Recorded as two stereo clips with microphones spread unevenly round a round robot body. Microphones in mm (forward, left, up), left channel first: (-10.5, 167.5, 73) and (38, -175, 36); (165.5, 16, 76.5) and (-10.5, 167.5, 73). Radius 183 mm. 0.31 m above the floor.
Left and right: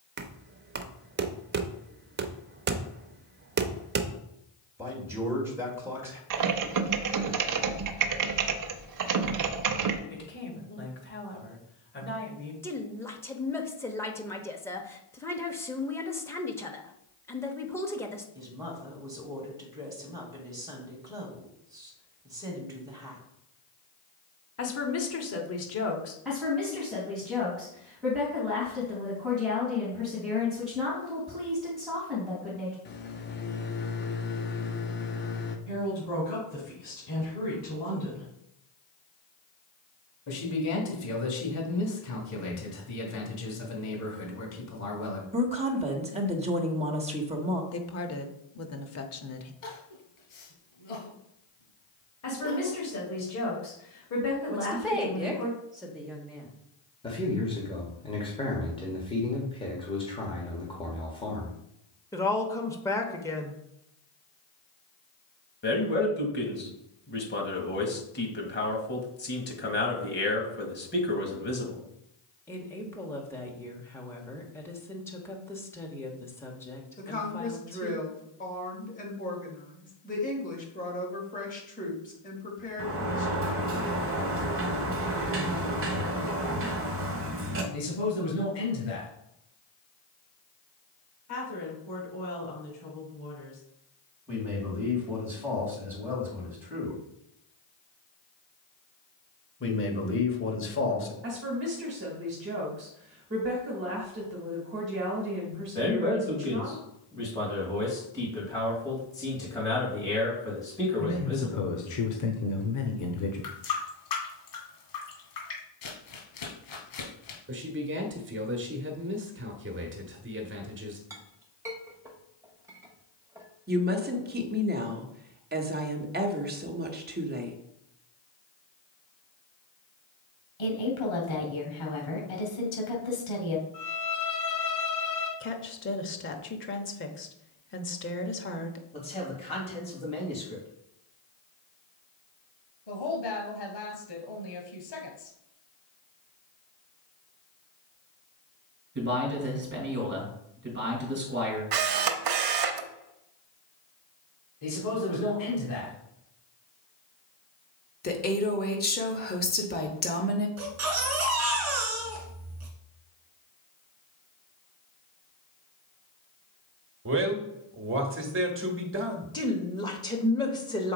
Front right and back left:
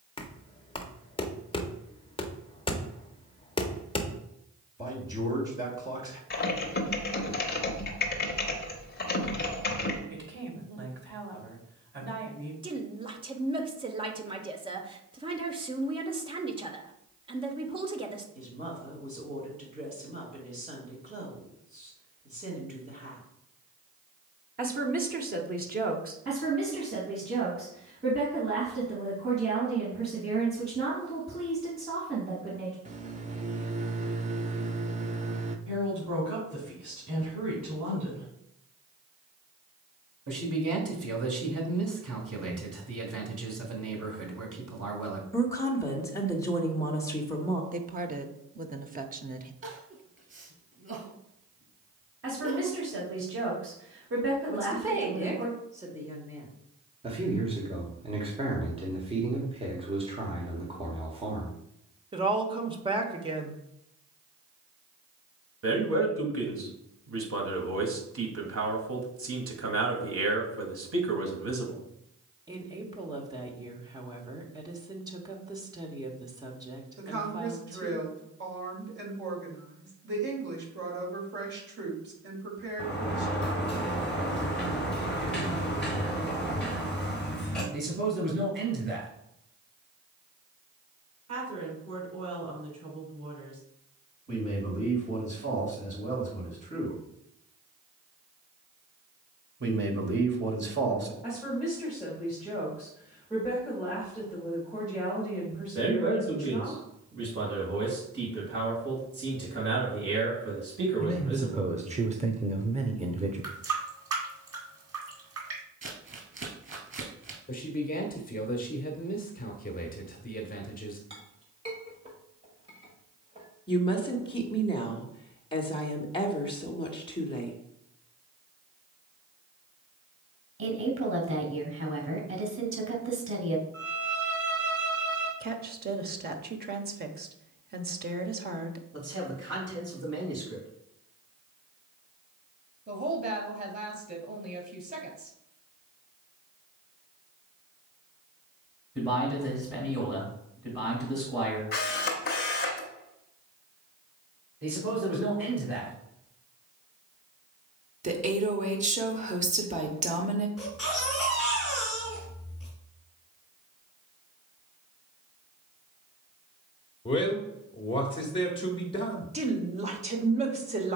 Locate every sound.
0.2 s knocking: 95° right, 0.6 m
4.8 s a man speaking: 155° right, 1.8 m
6.3 s typing on a keyboard: 85° right, 0.7 m
10.1 s a woman speaking: 155° left, 2 m
12.6 s a woman speaking: 175° right, 0.9 m
18.4 s a woman speaking: 160° right, 2 m
24.6 s a woman speaking: 125° left, 1.4 m
26.2 s a woman speaking: 170° right, 2.5 m
32.9 s a microwave: 140° left, 1.0 m
35.7 s a woman speaking: 120° left, 3.5 m
40.3 s a man speaking: 140° left, 2.0 m
45.3 s a woman speaking: 105° right, 1.1 m
47.7 s a woman speaking: 120° left, 1.0 m
49.6 s crying: 100° left, 2.5 m
52.2 s a woman speaking: 140° left, 2 m
54.5 s a woman speaking: 155° right, 1.6 m
57.0 s a man speaking: 170° left, 1.4 m
62.1 s a woman speaking: 175° right, 1.0 m
65.6 s a man speaking: 160° left, 1.9 m
72.5 s a woman speaking: 175° right, 1.3 m
77.0 s a woman speaking: 165° left, 2 m
82.8 s a sliding door: 130° right, 1.2 m
87.7 s a man speaking: 95° left, 3 m
91.3 s a woman speaking: 120° left, 3.5 m
94.3 s a man speaking: 165° right, 2.5 m
99.6 s a man speaking: 150° left, 1.5 m
101.2 s a woman speaking: 135° right, 1.7 m
105.8 s a man speaking: straight behind, 2.5 m
111.0 s a man speaking: 90° left, 1.1 m
113.4 s a running tap: 120° left, 2 m
115.8 s crumpling: 100° left, 2.5 m
117.5 s a man speaking: 65° right, 1.2 m
121.1 s a clink: 160° right, 1.4 m
123.7 s a woman speaking: 95° right, 1.1 m
130.6 s a woman speaking: 105° left, 3 m
133.7 s a violin: 120° left, 2 m
135.4 s a woman speaking: 145° left, 1.0 m
138.9 s a man speaking: 175° left, 3 m
142.9 s a woman speaking: 90° left, 2.5 m
148.9 s a man speaking: 130° right, 2 m
151.7 s a camera shutter: 95° right, 0.8 m
154.6 s a man speaking: 125° left, 2.5 m
158.0 s a woman speaking: 150° left, 1.2 m
160.6 s a baby crying: 130° right, 1.7 m
167.1 s a man speaking: 100° right, 1.2 m
169.3 s a woman speaking: straight behind, 1.3 m